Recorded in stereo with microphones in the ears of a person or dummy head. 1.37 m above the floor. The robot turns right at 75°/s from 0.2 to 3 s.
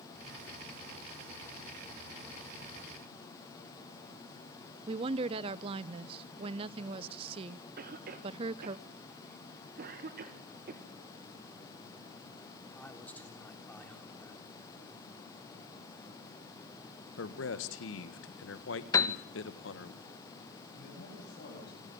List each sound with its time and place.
4.9 s a woman speaking: 30° right (ahead or behind), 0.8 m
7.8 s a cough: 55° right (ahead or behind), 1.4 m
12.7 s a man speaking: 5° left (ahead or behind), 3.5 m
17.2 s a man speaking: 60° left (ahead or behind), 1.6 m
18.9 s a piano: 25° left (ahead or behind), 1.2 m
20.7 s a man speaking: 65° left (ahead or behind), 8.5 m